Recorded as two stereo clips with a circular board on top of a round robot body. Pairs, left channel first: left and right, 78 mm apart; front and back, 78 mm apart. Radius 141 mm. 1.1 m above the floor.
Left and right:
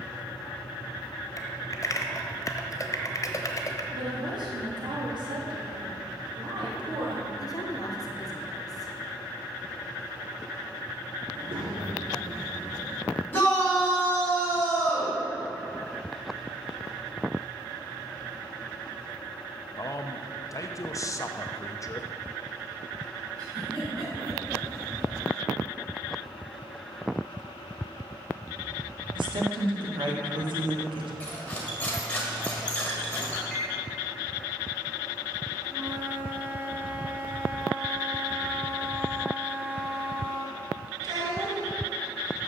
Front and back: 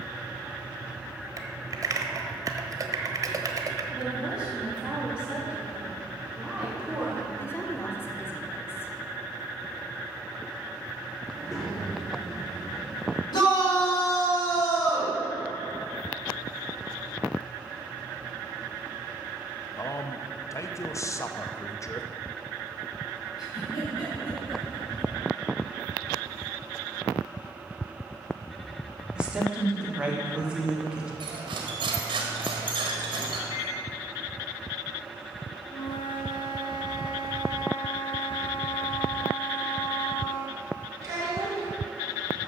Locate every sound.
1.4 s typing on a keyboard: 140° left, 1.1 m
3.9 s a woman speaking: 105° right, 3 m
7.4 s a woman speaking: 60° left, 1.3 m
11.3 s a child speaking: 95° right, 2.5 m
13.3 s a shout: 25° left, 4.5 m
19.8 s a man speaking: 50° left, 0.8 m
23.4 s a giggle: 45° right, 4.5 m
29.1 s a woman speaking: 100° right, 1.8 m
31.2 s cutlery clinking: 165° left, 1.5 m
33.5 s a microwave: 10° left, 1.5 m
35.7 s a flute: 20° right, 0.5 m
41.0 s a child speaking: 125° right, 3.5 m